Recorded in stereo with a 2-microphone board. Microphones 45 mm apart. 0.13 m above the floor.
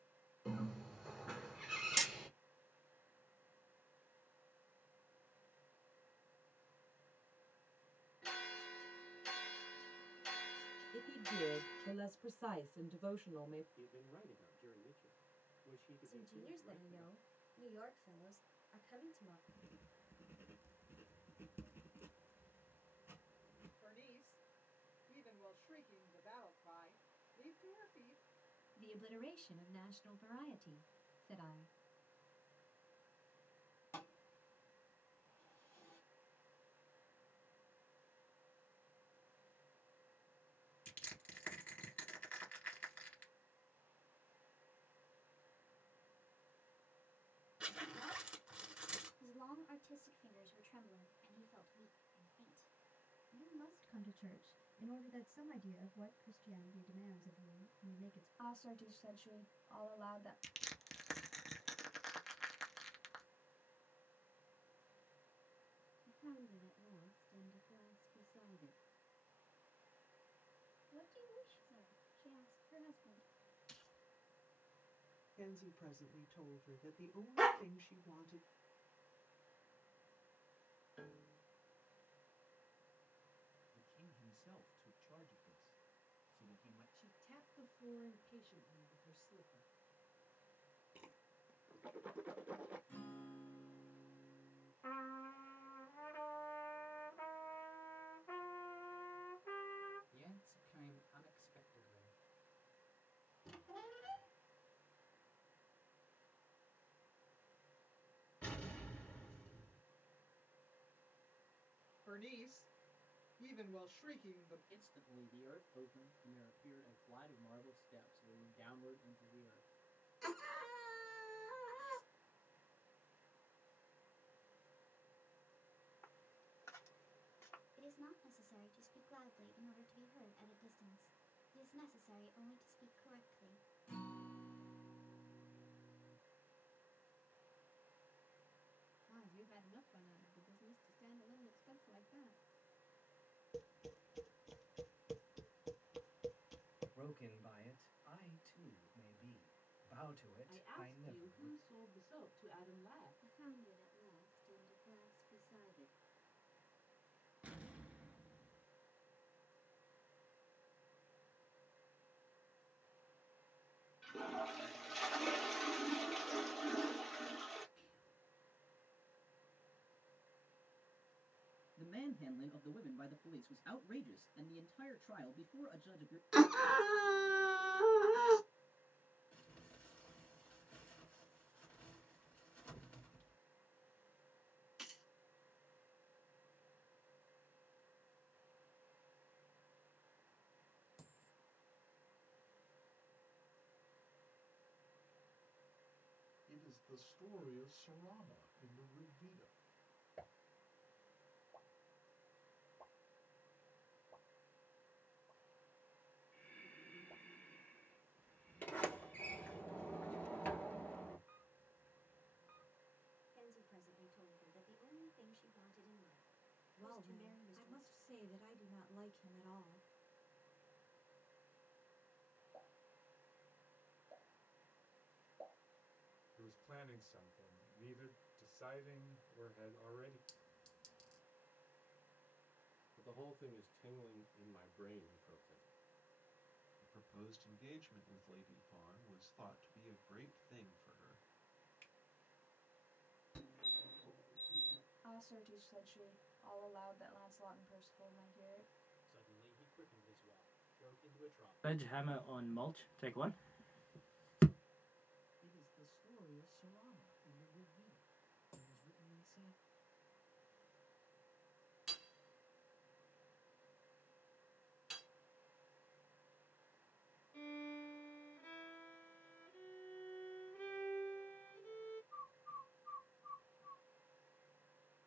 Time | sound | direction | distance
0.5 | a bird | 5° right (ahead or behind) | 1.5 m
2.0 | hammering | centre (ahead or behind) | 0.5 m
8.2 | a bell | 15° left (ahead or behind) | 1.5 m
10.9 | a woman speaking | 25° right (ahead or behind) | 1.1 m
13.8 | a man speaking | 20° left (ahead or behind) | 1.5 m
16.1 | a woman speaking | 5° right (ahead or behind) | 1.4 m
19.5 | writing | 60° right (ahead or behind) | 0.6 m
23.8 | a woman speaking | 35° left (ahead or behind) | 1.5 m
28.8 | a woman speaking | 20° left (ahead or behind) | 1.2 m
33.9 | a thud | 60° left (ahead or behind) | 0.8 m
40.9 | crushing | 35° left (ahead or behind) | 1.8 m
47.6 | a zipper | 25° right (ahead or behind) | 1.1 m
49.2 | a woman speaking | 35° left (ahead or behind) | 1.9 m
53.3 | a woman speaking | 15° right (ahead or behind) | 1.7 m
58.4 | a woman speaking | 25° left (ahead or behind) | 1.3 m
60.4 | crushing | 5° left (ahead or behind) | 0.5 m
66.1 | a woman speaking | 30° left (ahead or behind) | 1.2 m
70.9 | a woman speaking | 20° left (ahead or behind) | 1.8 m
73.7 | a splash | 15° left (ahead or behind) | 0.7 m
75.4 | a woman speaking | 25° left (ahead or behind) | 1.8 m
77.4 | a dog barking | 20° right (ahead or behind) | 0.8 m
81.0 | a piano | 5° right (ahead or behind) | 0.5 m
83.7 | a man speaking | 20° right (ahead or behind) | 1.2 m
86.9 | a woman speaking | 15° left (ahead or behind) | 1.6 m
91.0 | a whoosh | 40° right (ahead or behind) | 0.7 m
92.9 | a guitar | 35° left (ahead or behind) | 2 m
94.8 | a trumpet | 65° left (ahead or behind) | 0.7 m
100.1 | a man speaking | 30° left (ahead or behind) | 1.9 m
103.5 | a squeak | 10° left (ahead or behind) | 1.1 m
108.4 | an explosion | 30° left (ahead or behind) | 1.9 m
112.1 | a woman speaking | centre (ahead or behind) | 1.4 m
114.7 | a man speaking | 25° left (ahead or behind) | 1.5 m
120.2 | a scream | 5° left (ahead or behind) | 1.8 m
126.0 | footsteps | 65° left (ahead or behind) | 1.0 m
127.8 | a woman speaking | 10° left (ahead or behind) | 1.3 m
133.9 | a guitar | 25° left (ahead or behind) | 1.6 m
139.1 | a woman speaking | 20° left (ahead or behind) | 1.1 m
143.5 | tapping | centre (ahead or behind) | 0.5 m
146.9 | a man speaking | 30° left (ahead or behind) | 1.8 m
150.5 | a woman speaking | 10° left (ahead or behind) | 1.4 m
153.2 | a woman speaking | 5° left (ahead or behind) | 1.9 m
157.4 | an explosion | 35° right (ahead or behind) | 0.5 m
164.0 | a toilet flushing | centre (ahead or behind) | 0.7 m
167.8 | whispering | 15° right (ahead or behind) | 1.1 m
171.8 | a man speaking | 25° left (ahead or behind) | 2 m
176.3 | a scream | 15° right (ahead or behind) | 1.1 m
179.3 | crumpling | 30° left (ahead or behind) | 1.8 m
184.8 | keys jangling | 10° right (ahead or behind) | 0.9 m
191.0 | a dropped coin | 5° right (ahead or behind) | 1.1 m
196.5 | a man speaking | 5° right (ahead or behind) | 1.7 m
200.2 | a pop | 15° left (ahead or behind) | 0.9 m
206.3 | breathing | 30° left (ahead or behind) | 1.1 m
208.6 | a sliding door | 45° left (ahead or behind) | 1.1 m
211.3 | a camera shutter | 55° right (ahead or behind) | 0.7 m
213.3 | a woman speaking | 10° right (ahead or behind) | 1.2 m
216.8 | a woman speaking | centre (ahead or behind) | 1.3 m
222.5 | a pop | 15° right (ahead or behind) | 1.6 m
226.4 | a man speaking | 10° right (ahead or behind) | 1.7 m
230.3 | a clink | 20° left (ahead or behind) | 0.9 m
233.0 | a man speaking | 40° left (ahead or behind) | 1.7 m
236.8 | a man speaking | 20° right (ahead or behind) | 1.2 m
241.8 | a finger snap | 35° left (ahead or behind) | 1.9 m
243.3 | a fire alarm | 20° left (ahead or behind) | 2.5 m
245.0 | a woman speaking | 10° left (ahead or behind) | 1.8 m
249.1 | a man speaking | 10° right (ahead or behind) | 1.2 m
251.6 | hammering | 30° left (ahead or behind) | 0.6 m
255.4 | a man speaking | 10° left (ahead or behind) | 1.3 m
258.5 | a dropped coin | 75° left (ahead or behind) | 0.9 m
261.9 | hammering | 5° right (ahead or behind) | 1.2 m
267.3 | a violin | 45° left (ahead or behind) | 0.8 m
272.1 | a bird | 40° left (ahead or behind) | 1.5 m